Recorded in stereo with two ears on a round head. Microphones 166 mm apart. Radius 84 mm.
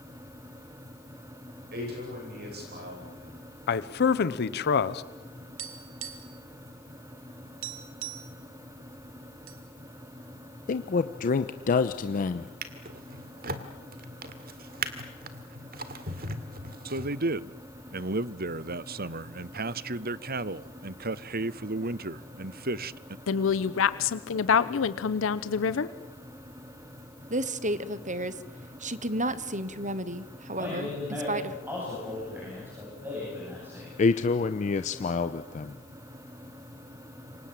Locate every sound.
1.7 s a man speaking: 60° right (ahead or behind), 9.5 m
3.7 s a man speaking: 60° left (ahead or behind), 1.2 m
5.6 s tapping: 80° right, 2 m
10.7 s a man speaking: 45° left (ahead or behind), 0.9 m
12.6 s a drawer: 50° right (ahead or behind), 1.9 m
16.9 s a man speaking: 50° right (ahead or behind), 0.6 m
23.3 s a woman speaking: 75° left (ahead or behind), 1.0 m
27.3 s a woman speaking: 40° right (ahead or behind), 1.1 m
30.6 s a man speaking: 10° right (ahead or behind), 9 m
34.0 s a man speaking: 35° left (ahead or behind), 0.8 m